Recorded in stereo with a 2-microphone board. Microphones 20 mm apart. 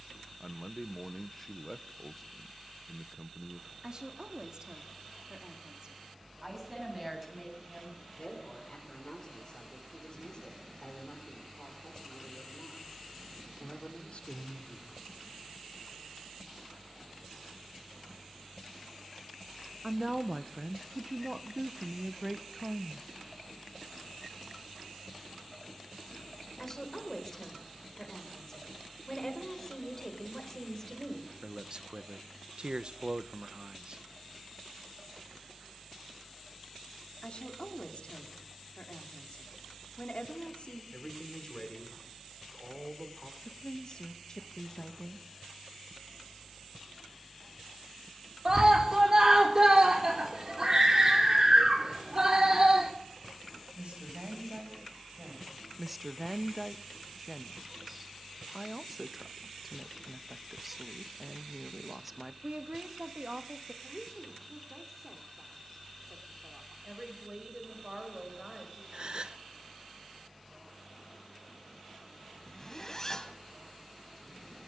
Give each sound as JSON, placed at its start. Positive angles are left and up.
{"t": 0.4, "sound": "a man speaking", "side_deg": 10, "distance_m": 0.7}
{"t": 3.8, "sound": "a woman speaking", "side_deg": -40, "distance_m": 2.0}
{"t": 6.4, "sound": "a woman speaking", "side_deg": -10, "distance_m": 8.5}
{"t": 8.2, "sound": "a woman speaking", "side_deg": 35, "distance_m": 5.0}
{"t": 13.6, "sound": "a man speaking", "side_deg": 75, "distance_m": 3.0}
{"t": 19.8, "sound": "a woman speaking", "side_deg": -20, "distance_m": 0.8}
{"t": 26.6, "sound": "a woman speaking", "side_deg": 25, "distance_m": 4.0}
{"t": 31.4, "sound": "a man speaking", "side_deg": -50, "distance_m": 0.7}
{"t": 37.2, "sound": "a woman speaking", "side_deg": 65, "distance_m": 3.5}
{"t": 40.9, "sound": "a man speaking", "side_deg": 35, "distance_m": 3.0}
{"t": 43.4, "sound": "a woman speaking", "side_deg": 40, "distance_m": 1.1}
{"t": 48.5, "sound": "a scream", "side_deg": -35, "distance_m": 4.0}
{"t": 53.7, "sound": "a woman speaking", "side_deg": -70, "distance_m": 6.5}
{"t": 55.8, "sound": "a woman speaking", "side_deg": -5, "distance_m": 0.8}
{"t": 62.4, "sound": "a woman speaking", "side_deg": -70, "distance_m": 1.7}
{"t": 63.8, "sound": "a woman speaking", "side_deg": 5, "distance_m": 2.5}
{"t": 66.8, "sound": "a woman speaking", "side_deg": -25, "distance_m": 4.0}
{"t": 68.9, "sound": "a gasp", "side_deg": -50, "distance_m": 0.5}
{"t": 72.5, "sound": "a zipper", "side_deg": 20, "distance_m": 2.5}